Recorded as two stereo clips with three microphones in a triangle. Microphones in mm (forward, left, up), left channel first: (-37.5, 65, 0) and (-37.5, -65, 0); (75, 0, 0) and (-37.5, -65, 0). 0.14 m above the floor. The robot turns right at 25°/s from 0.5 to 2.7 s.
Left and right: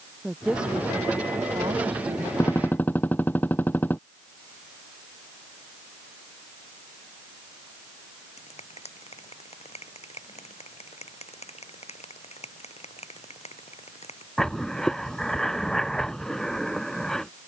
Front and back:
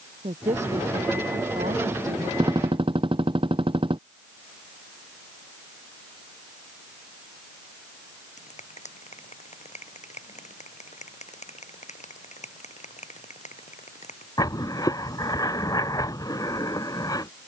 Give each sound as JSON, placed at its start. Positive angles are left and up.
{"t": 0.2, "sound": "a woman speaking", "azimuth_deg": -175}
{"t": 2.4, "sound": "a gunshot", "azimuth_deg": 160}
{"t": 8.4, "sound": "a finger snap", "azimuth_deg": 55}
{"t": 14.4, "sound": "writing", "azimuth_deg": 5}